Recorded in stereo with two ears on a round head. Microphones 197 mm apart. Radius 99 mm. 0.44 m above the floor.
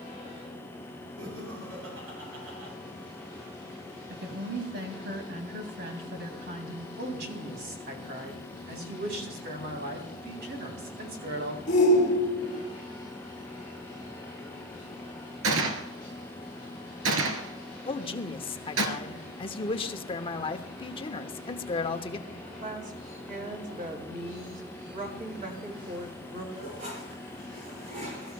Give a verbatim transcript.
I can only thank her and her friend for their kind and... Oh, genius, I cried. As you wish to spare my life, be generous and spare it all. Oh, genius, I cried. As you wish to spare my life, be generous and spare it all together. Clasp hands about knees, rocking back and forth,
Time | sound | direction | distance
1.2 | laughter | 80° right | 7 m
4.1 | a woman speaking | 55° right (ahead or behind) | 2.5 m
7.0 | a man speaking | 55° right (ahead or behind) | 3.5 m
11.7 | a shout | 40° left (ahead or behind) | 4.5 m
15.4 | a gunshot | 75° right (ahead or behind) | 1.9 m
17.9 | a man speaking | 25° left (ahead or behind) | 0.9 m
22.3 | a woman speaking | 40° right (ahead or behind) | 2.5 m
26.6 | dishes clattering | 35° right (ahead or behind) | 6.5 m